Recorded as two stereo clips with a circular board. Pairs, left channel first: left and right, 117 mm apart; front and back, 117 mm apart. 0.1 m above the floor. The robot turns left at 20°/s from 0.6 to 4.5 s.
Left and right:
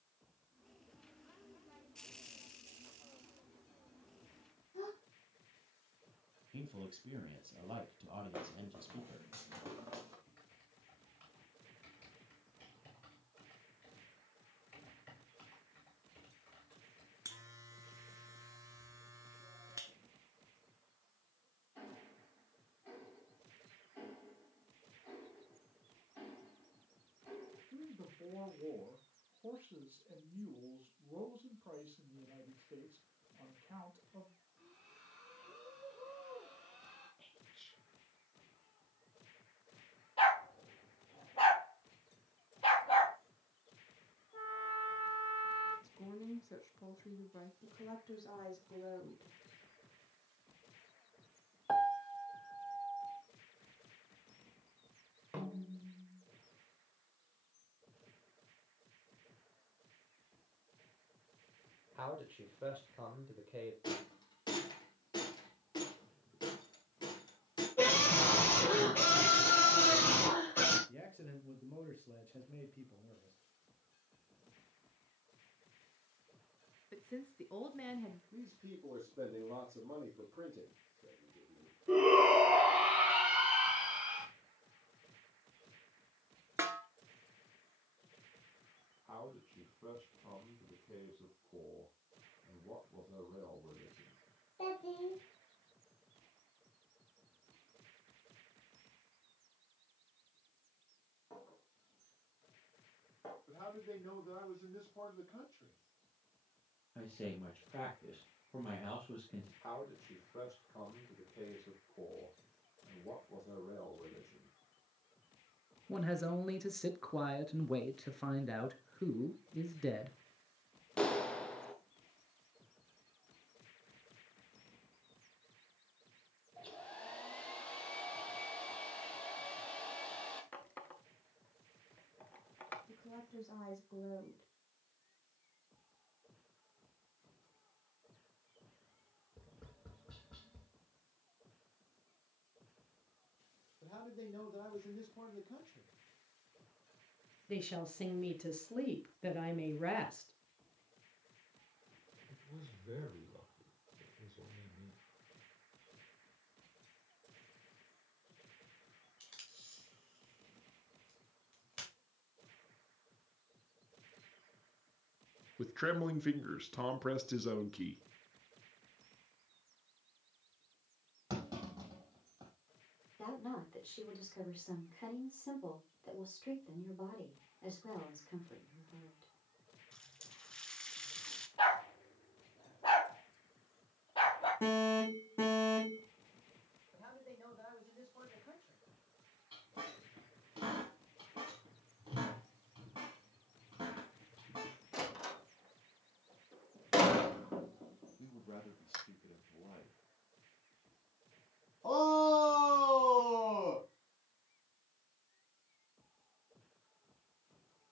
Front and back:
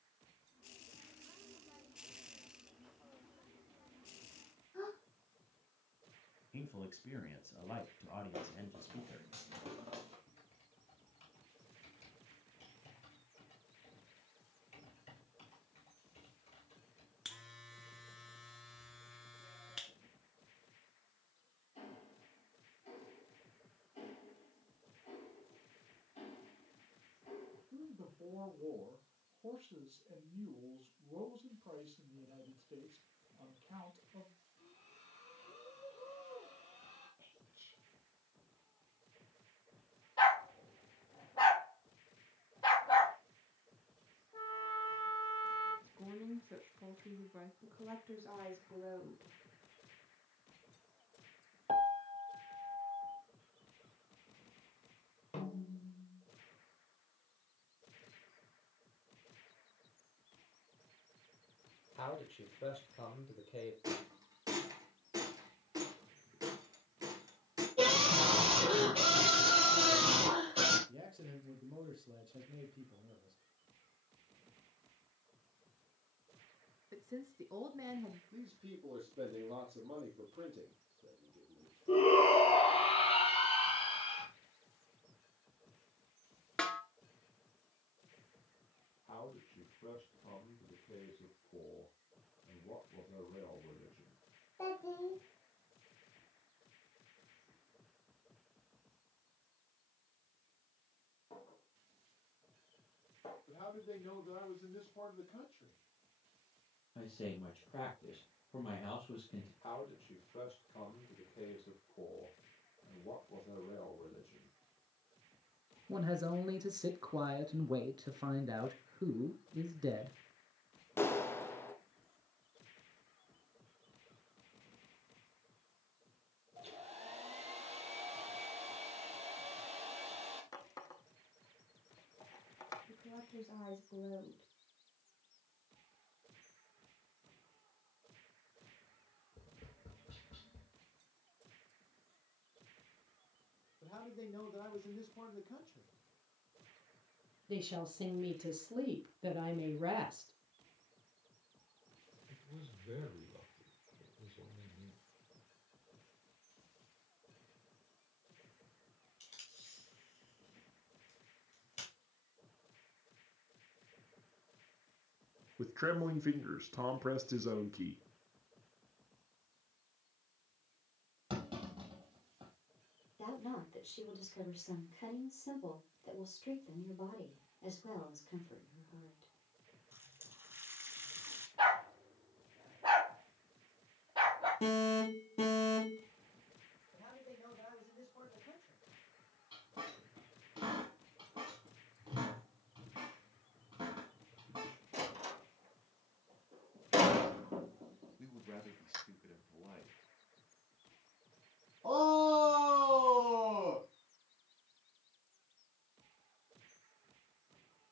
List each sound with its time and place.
4.7 s a gasp: 75° left, 3 m
6.5 s a man speaking: 65° right, 1.9 m
8.3 s footsteps: 165° right, 2.5 m; by 10.2 s 155° right, 3.5 m
10.3 s typing on a keyboard: 15° left, 7 m
17.2 s a buzzer: 95° right, 0.9 m
21.8 s ticking: 15° left, 6.5 m
27.7 s a man speaking: 165° right, 3.5 m
34.6 s a splash: straight ahead, 5 m
37.2 s whispering: 170° left, 1.5 m
40.2 s a dog barking: 50° left, 3.5 m
44.3 s a trumpet: 45° left, 4 m
45.8 s a woman speaking: 115° left, 1.4 m
47.6 s a woman speaking: 120° left, 2 m
51.7 s a piano: 175° left, 0.7 m
55.3 s a snare drum: 10° right, 2.5 m
62.0 s a man speaking: 15° right, 2.5 m
63.8 s a rattle: 130° left, 1.8 m
67.8 s a scream: 160° left, 3 m
70.9 s a man speaking: 160° left, 2 m
76.9 s a woman speaking: 155° left, 1.3 m
78.3 s a man speaking: 155° right, 3 m
81.9 s a shout: 10° right, 2.5 m
86.6 s a snare drum: 70° right, 1.1 m
89.0 s a man speaking: 5° right, 4 m
94.6 s a child speaking: 65° left, 3.5 m
101.3 s a clink: 25° left, 4 m
103.5 s a man speaking: 30° left, 7 m
107.0 s a man speaking: 15° left, 2.5 m
109.6 s a man speaking: 30° left, 4.5 m
115.9 s a man speaking: 175° left, 1.4 m
121.0 s a clap: 25° left, 0.9 m
126.6 s a hair dryer: 170° left, 1.2 m
130.5 s a running tap: 25° left, 1.0 m
132.9 s a woman speaking: 30° left, 5 m
139.4 s tapping: 5° left, 2.5 m
143.8 s a man speaking: 45° left, 2.5 m
147.5 s a woman speaking: 165° left, 2 m
152.3 s a man speaking: 145° right, 4.5 m
159.2 s tape being pulled: 5° left, 5.5 m
165.6 s a man speaking: straight behind, 1.1 m
171.3 s a clunk: 150° right, 4 m
173.2 s a woman speaking: 10° left, 5.5 m
179.9 s a running tap: 160° left, 0.7 m
181.6 s a dog barking: 135° left, 2.5 m
184.6 s an alarm: 20° left, 6 m
186.9 s a man speaking: 15° left, 7 m
189.5 s a squeak: 135° right, 3 m
194.9 s a door slam: 175° right, 4 m
198.2 s a man speaking: 100° left, 2.5 m
201.8 s a shout: 145° left, 3.5 m